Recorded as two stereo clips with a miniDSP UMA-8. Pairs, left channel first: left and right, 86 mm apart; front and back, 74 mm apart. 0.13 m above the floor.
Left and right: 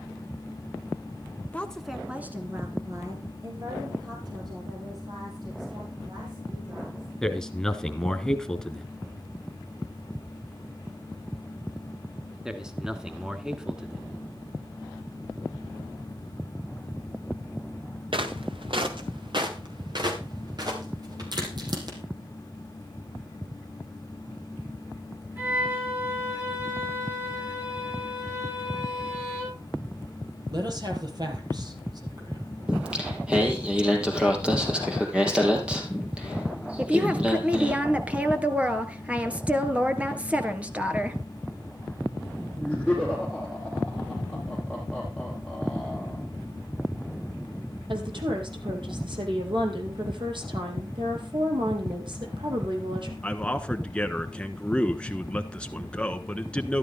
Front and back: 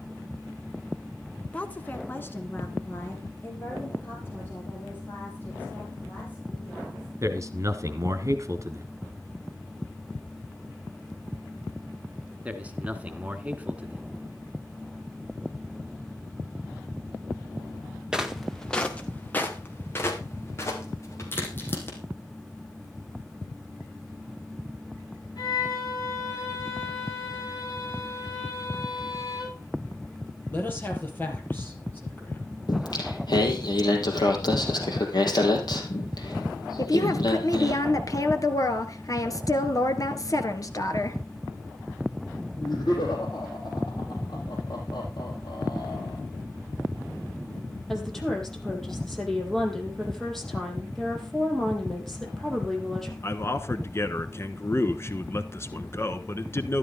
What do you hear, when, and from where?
1.5 s a woman speaking: 40° left, 1.5 m; by 7.1 s 65° right, 8 m
7.2 s a man speaking: 170° left, 1.5 m
12.4 s a man speaking: 150° right, 1.5 m
18.1 s footsteps: 100° right, 1.8 m; by 21.2 s 50° right, 5.5 m
21.3 s a crack: 60° right, 4.5 m
25.4 s a violin: 20° right, 8.5 m
30.5 s a man speaking: 60° right, 4.5 m
32.7 s singing: 10° right, 4 m
36.8 s a woman speaking: 20° right, 1.9 m
42.6 s laughter: 10° right, 5 m
47.9 s a woman speaking: 85° right, 4 m
53.2 s a man speaking: 20° left, 1.3 m